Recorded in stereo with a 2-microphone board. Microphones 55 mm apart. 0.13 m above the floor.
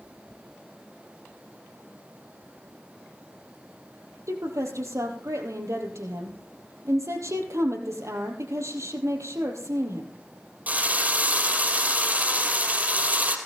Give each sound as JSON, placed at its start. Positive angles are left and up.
{"t": 4.3, "sound": "a woman speaking", "side_deg": -65, "distance_m": 3.5}
{"t": 10.7, "sound": "a drill", "side_deg": -30, "distance_m": 3.0}